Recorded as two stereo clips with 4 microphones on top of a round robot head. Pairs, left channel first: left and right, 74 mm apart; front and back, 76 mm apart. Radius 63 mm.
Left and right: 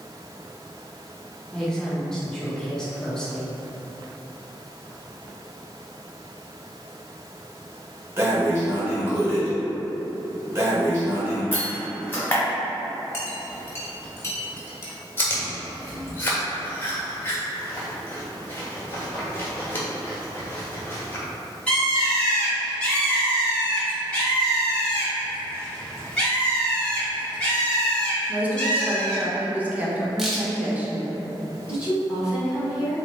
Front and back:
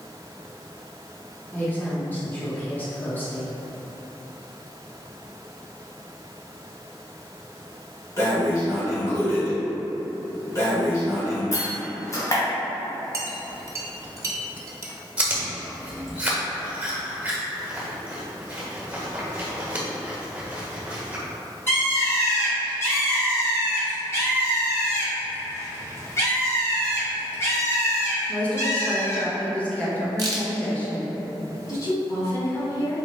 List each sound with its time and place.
1.5 s a woman speaking: 20° left, 1.0 m
8.2 s breathing: 40° right, 1.8 m
11.5 s a door slam: 30° left, 1.5 m
13.1 s a clink: 145° left, 0.8 m
15.2 s chewing: 125° left, 1.3 m
21.7 s a bird: 20° left, 1.6 m
28.3 s a woman speaking: 50° right, 0.8 m
30.2 s a crack: straight behind, 1.0 m
31.7 s a woman speaking: 15° right, 1.9 m